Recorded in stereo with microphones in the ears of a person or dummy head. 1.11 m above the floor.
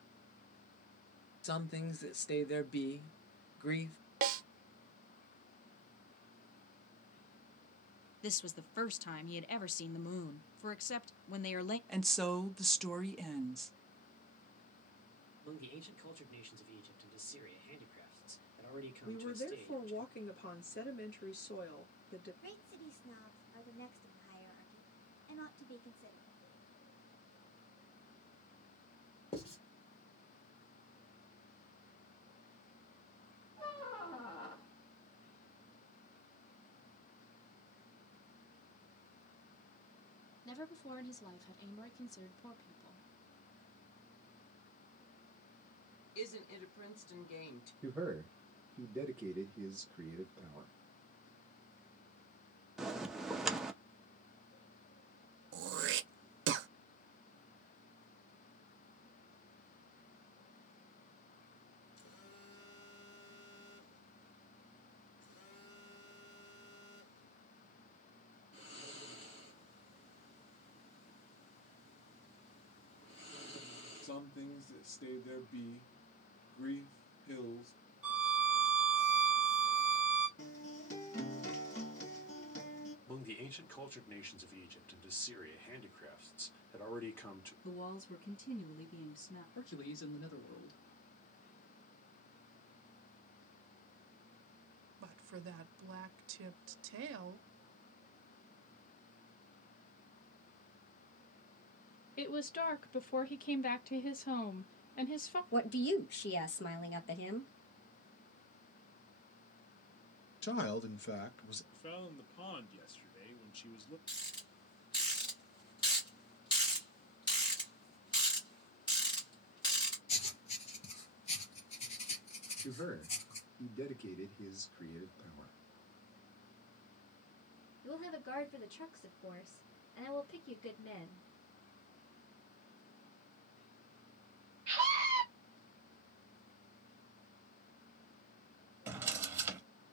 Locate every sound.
1.4 s a man speaking: 50° left (ahead or behind), 0.7 m
4.2 s a snare drum: 50° right (ahead or behind), 0.7 m
8.2 s a woman speaking: 45° left (ahead or behind), 0.5 m
11.9 s a woman speaking: 5° left (ahead or behind), 0.5 m
15.4 s a man speaking: 45° left (ahead or behind), 2 m
19.1 s a woman speaking: 55° left (ahead or behind), 1.4 m
22.4 s a woman speaking: 55° left (ahead or behind), 1.7 m
29.3 s writing: 30° left (ahead or behind), 1.5 m
33.6 s a squeak: 25° left (ahead or behind), 1.2 m
40.5 s a woman speaking: 25° left (ahead or behind), 0.6 m
46.1 s a woman speaking: 60° left (ahead or behind), 1.6 m
47.8 s a man speaking: 5° right (ahead or behind), 1.4 m
52.8 s a bell: centre (ahead or behind), 0.6 m
55.5 s throat clearing: 55° right (ahead or behind), 0.6 m
62.0 s a phone buzzing: 75° left (ahead or behind), 1.7 m
68.5 s snoring: 40° left (ahead or behind), 2 m
74.0 s a man speaking: 65° left (ahead or behind), 1.4 m
78.0 s a violin: 5° right (ahead or behind), 1.3 m
80.4 s a guitar: 45° left (ahead or behind), 2.5 m
83.0 s a man speaking: 10° left (ahead or behind), 1.8 m
87.6 s a woman speaking: 45° left (ahead or behind), 2.5 m
89.5 s a man speaking: 90° left, 1.3 m
95.0 s a woman speaking: 75° right (ahead or behind), 0.6 m
102.2 s a woman speaking: 45° left (ahead or behind), 0.7 m
105.5 s a woman speaking: 60° left (ahead or behind), 0.9 m
110.4 s a man speaking: 55° left (ahead or behind), 1.0 m
111.7 s a man speaking: 30° left (ahead or behind), 0.5 m
114.1 s a rattle: 25° left (ahead or behind), 1.8 m
120.1 s writing: 30° left (ahead or behind), 1.0 m
122.6 s a man speaking: 50° left (ahead or behind), 2.5 m
127.8 s a woman speaking: 75° left (ahead or behind), 1.1 m
134.7 s a scream: 25° right (ahead or behind), 1.3 m
138.9 s a drawer: 15° right (ahead or behind), 0.7 m